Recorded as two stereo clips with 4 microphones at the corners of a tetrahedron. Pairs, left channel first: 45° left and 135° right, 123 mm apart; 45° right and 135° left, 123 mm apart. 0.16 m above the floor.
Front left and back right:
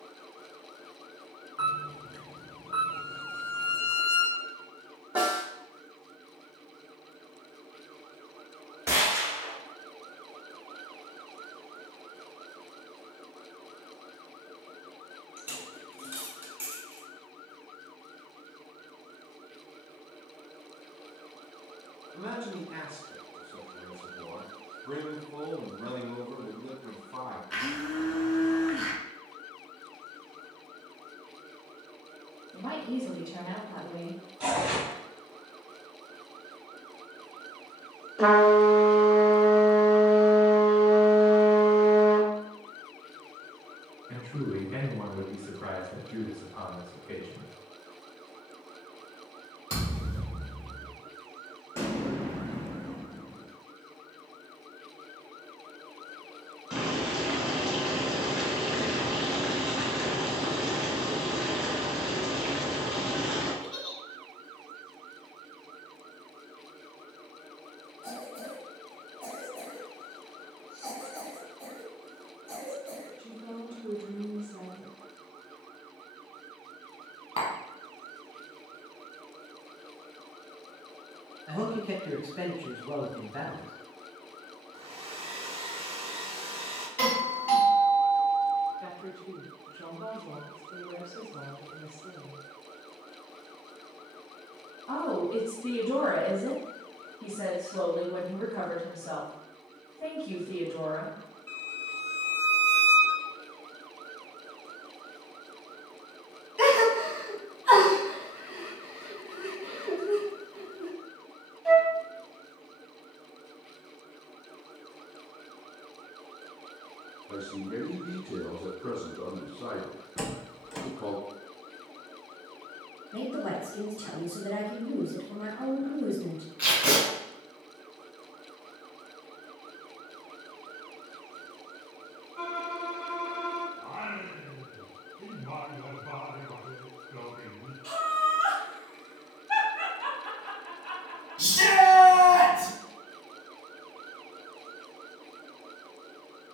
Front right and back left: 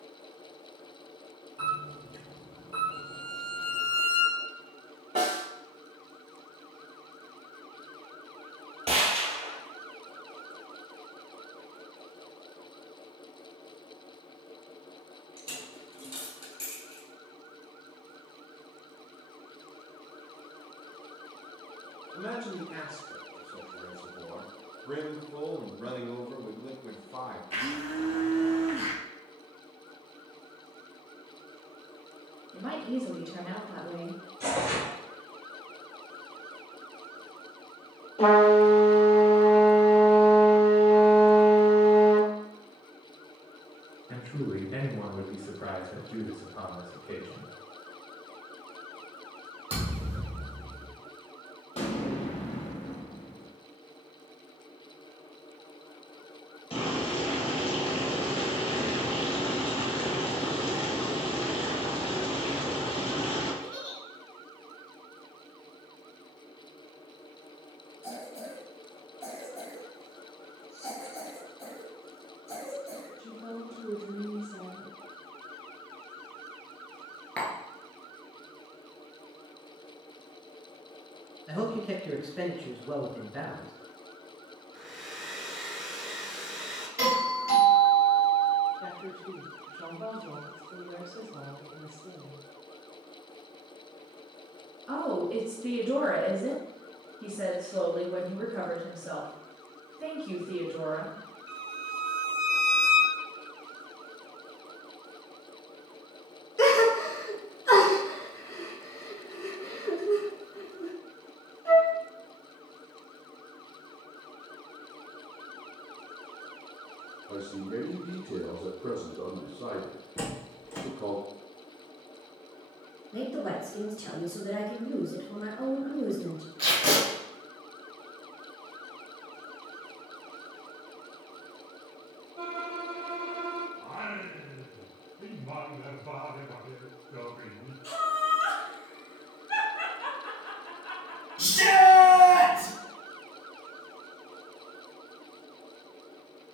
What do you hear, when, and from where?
1.6 s a camera shutter: 165° left, 1.7 m
2.9 s a violin: 30° left, 1.5 m
5.2 s a snare drum: 145° left, 1.9 m
8.9 s a gunshot: 160° left, 0.7 m
15.4 s a dropped coin: 155° left, 1.0 m
22.1 s a man speaking: 170° right, 1.0 m
27.5 s a blender: 135° left, 1.1 m
32.5 s a woman speaking: 55° left, 1.2 m
34.4 s tearing paper: 160° left, 1.2 m
38.2 s a trumpet: 45° right, 1.0 m
44.1 s a man speaking: 30° right, 1.5 m
49.7 s a thud: 110° left, 2.0 m
51.8 s an explosion: 25° right, 0.8 m
56.7 s boiling: 50° right, 1.4 m
63.6 s a giggle: 40° right, 1.8 m
68.0 s a cough: 75° right, 1.7 m
73.2 s a woman speaking: 160° left, 1.5 m
77.4 s tapping: 30° left, 0.6 m
81.5 s a man speaking: 150° right, 1.1 m
84.7 s a hair dryer: 140° right, 0.6 m
87.0 s a doorbell: 100° left, 1.9 m
88.8 s a woman speaking: 110° left, 1.9 m
94.9 s a woman speaking: 60° left, 1.2 m
101.5 s a violin: 25° right, 0.9 m
106.6 s a gasp: 75° right, 0.8 m
111.7 s a flute: 50° right, 0.6 m
117.3 s a man speaking: 140° left, 1.4 m
120.2 s a door slam: 40° right, 0.8 m
123.1 s a woman speaking: 10° right, 1.5 m
126.6 s tape being pulled: 150° left, 1.7 m
132.4 s a violin: 140° left, 0.7 m
133.8 s singing: 155° left, 1.8 m
137.8 s laughter: 30° right, 1.6 m
141.4 s a shout: 90° left, 1.9 m